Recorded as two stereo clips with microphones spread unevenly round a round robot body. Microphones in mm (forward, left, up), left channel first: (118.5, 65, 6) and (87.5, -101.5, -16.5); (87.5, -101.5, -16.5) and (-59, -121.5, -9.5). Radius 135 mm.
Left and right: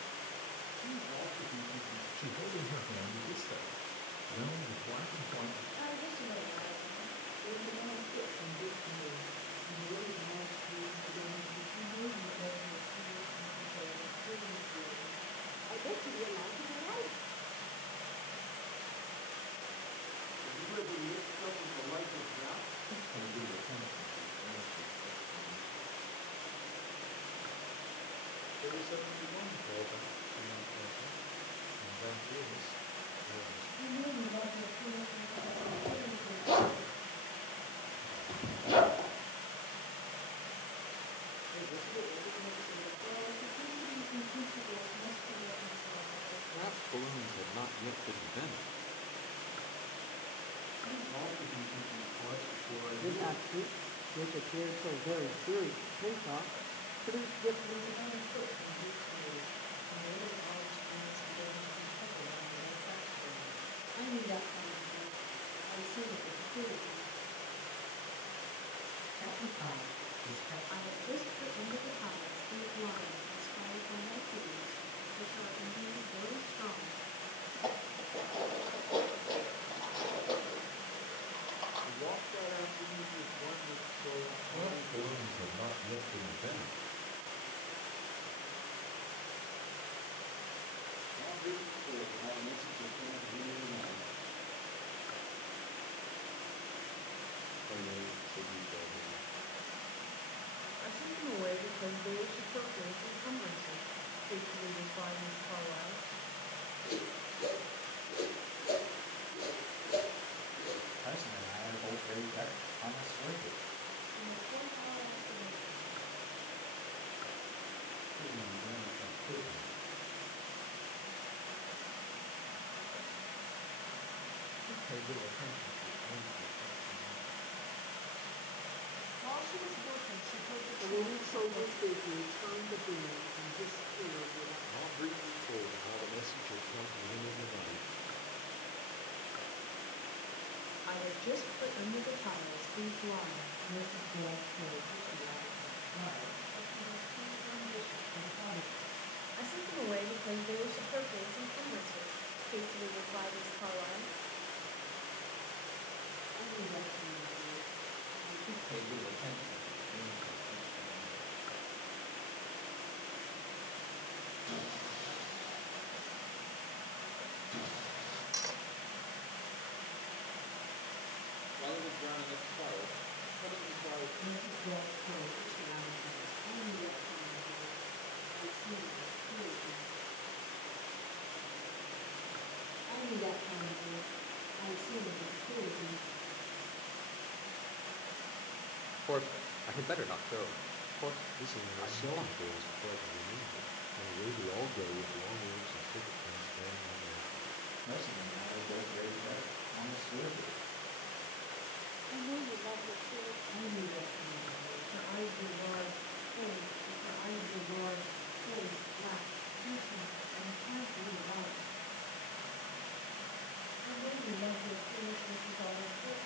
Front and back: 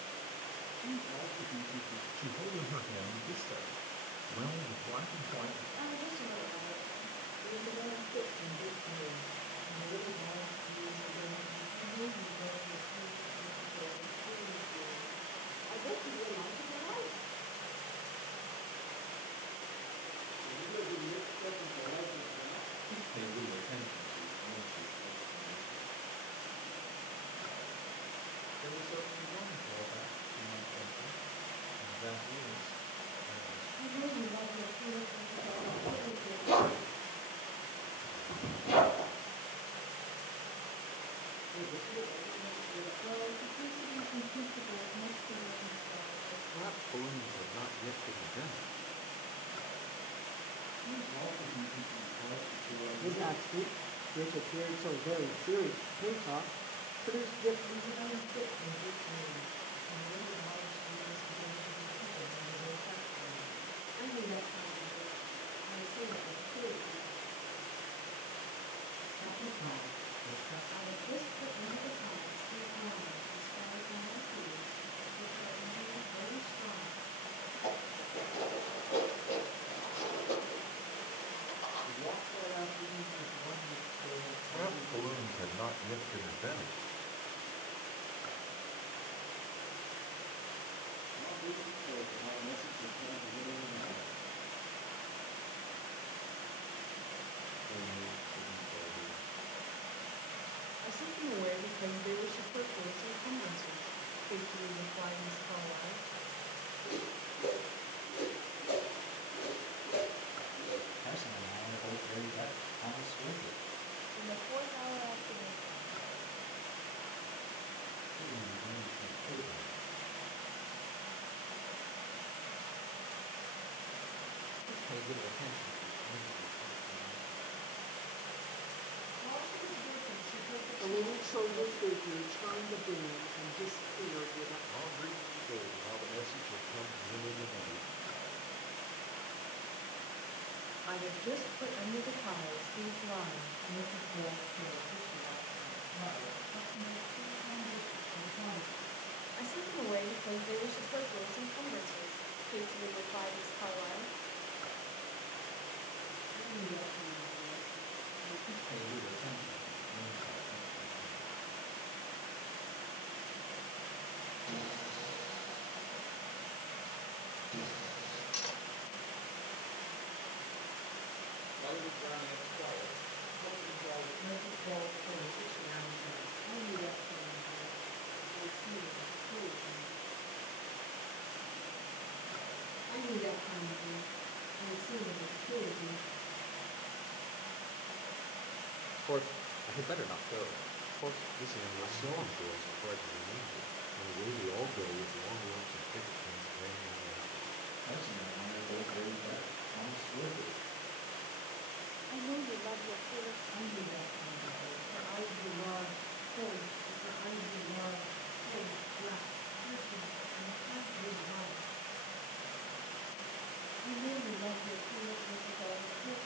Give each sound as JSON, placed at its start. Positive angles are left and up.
{"t": 0.8, "sound": "a man speaking", "azimuth_deg": 80, "distance_m": 2.5}
{"t": 2.2, "sound": "a man speaking", "azimuth_deg": 125, "distance_m": 1.4}
{"t": 5.8, "sound": "a woman speaking", "azimuth_deg": 135, "distance_m": 2.0}
{"t": 7.4, "sound": "a woman speaking", "azimuth_deg": 25, "distance_m": 7.0}
{"t": 11.7, "sound": "a woman speaking", "azimuth_deg": 45, "distance_m": 4.5}
{"t": 15.7, "sound": "a woman speaking", "azimuth_deg": -15, "distance_m": 1.1}
{"t": 20.4, "sound": "a man speaking", "azimuth_deg": 0, "distance_m": 4.0}
{"t": 22.9, "sound": "a man speaking", "azimuth_deg": -170, "distance_m": 1.6}
{"t": 28.6, "sound": "a man speaking", "azimuth_deg": 65, "distance_m": 1.6}
{"t": 33.8, "sound": "a woman speaking", "azimuth_deg": 135, "distance_m": 2.0}
{"t": 35.4, "sound": "a zipper", "azimuth_deg": 15, "distance_m": 6.5}
{"t": 41.5, "sound": "a man speaking", "azimuth_deg": 60, "distance_m": 1.3}
{"t": 43.0, "sound": "a woman speaking", "azimuth_deg": 35, "distance_m": 5.0}
{"t": 46.5, "sound": "a man speaking", "azimuth_deg": 45, "distance_m": 0.8}
{"t": 50.8, "sound": "a man speaking", "azimuth_deg": -5, "distance_m": 4.5}
{"t": 53.0, "sound": "a man speaking", "azimuth_deg": -130, "distance_m": 0.7}
{"t": 57.6, "sound": "a woman speaking", "azimuth_deg": 65, "distance_m": 2.5}
{"t": 64.0, "sound": "a woman speaking", "azimuth_deg": 45, "distance_m": 3.0}
{"t": 69.2, "sound": "a woman speaking", "azimuth_deg": -10, "distance_m": 7.0}
{"t": 70.7, "sound": "a woman speaking", "azimuth_deg": 5, "distance_m": 4.5}
{"t": 77.5, "sound": "dishes clattering", "azimuth_deg": 15, "distance_m": 6.5}
{"t": 81.8, "sound": "a man speaking", "azimuth_deg": 60, "distance_m": 1.6}
{"t": 84.5, "sound": "a man speaking", "azimuth_deg": -60, "distance_m": 1.7}
{"t": 91.1, "sound": "a man speaking", "azimuth_deg": 45, "distance_m": 5.5}
{"t": 97.7, "sound": "a man speaking", "azimuth_deg": 10, "distance_m": 1.9}
{"t": 100.8, "sound": "a woman speaking", "azimuth_deg": 165, "distance_m": 1.3}
{"t": 106.8, "sound": "a whoosh", "azimuth_deg": 50, "distance_m": 4.0}
{"t": 111.0, "sound": "a man speaking", "azimuth_deg": -25, "distance_m": 3.0}
{"t": 114.2, "sound": "a woman speaking", "azimuth_deg": -130, "distance_m": 1.9}
{"t": 118.2, "sound": "a man speaking", "azimuth_deg": -20, "distance_m": 2.5}
{"t": 124.7, "sound": "a man speaking", "azimuth_deg": 165, "distance_m": 1.2}
{"t": 129.2, "sound": "a woman speaking", "azimuth_deg": 10, "distance_m": 3.5}
{"t": 130.8, "sound": "a woman speaking", "azimuth_deg": -85, "distance_m": 0.8}
{"t": 134.7, "sound": "a man speaking", "azimuth_deg": 80, "distance_m": 0.8}
{"t": 140.8, "sound": "a woman speaking", "azimuth_deg": 105, "distance_m": 1.4}
{"t": 143.7, "sound": "a woman speaking", "azimuth_deg": 35, "distance_m": 7.0}
{"t": 149.4, "sound": "a woman speaking", "azimuth_deg": -30, "distance_m": 1.6}
{"t": 156.3, "sound": "a woman speaking", "azimuth_deg": 25, "distance_m": 3.0}
{"t": 158.5, "sound": "a man speaking", "azimuth_deg": -10, "distance_m": 2.5}
{"t": 164.5, "sound": "sawing", "azimuth_deg": 115, "distance_m": 4.0}
{"t": 168.3, "sound": "cutlery clinking", "azimuth_deg": -35, "distance_m": 1.0}
{"t": 171.6, "sound": "a man speaking", "azimuth_deg": 30, "distance_m": 7.5}
{"t": 174.2, "sound": "a woman speaking", "azimuth_deg": 50, "distance_m": 5.5}
{"t": 176.4, "sound": "a woman speaking", "azimuth_deg": 70, "distance_m": 3.5}
{"t": 182.9, "sound": "a woman speaking", "azimuth_deg": 20, "distance_m": 3.5}
{"t": 189.1, "sound": "a man speaking", "azimuth_deg": -10, "distance_m": 0.8}
{"t": 191.4, "sound": "a man speaking", "azimuth_deg": 125, "distance_m": 0.8}
{"t": 197.8, "sound": "a man speaking", "azimuth_deg": 45, "distance_m": 5.0}
{"t": 202.1, "sound": "a woman speaking", "azimuth_deg": -135, "distance_m": 0.8}
{"t": 203.5, "sound": "a woman speaking", "azimuth_deg": 85, "distance_m": 3.0}
{"t": 204.9, "sound": "a woman speaking", "azimuth_deg": 90, "distance_m": 2.0}
{"t": 207.0, "sound": "a woman speaking", "azimuth_deg": 50, "distance_m": 3.5}
{"t": 213.8, "sound": "a woman speaking", "azimuth_deg": 75, "distance_m": 1.9}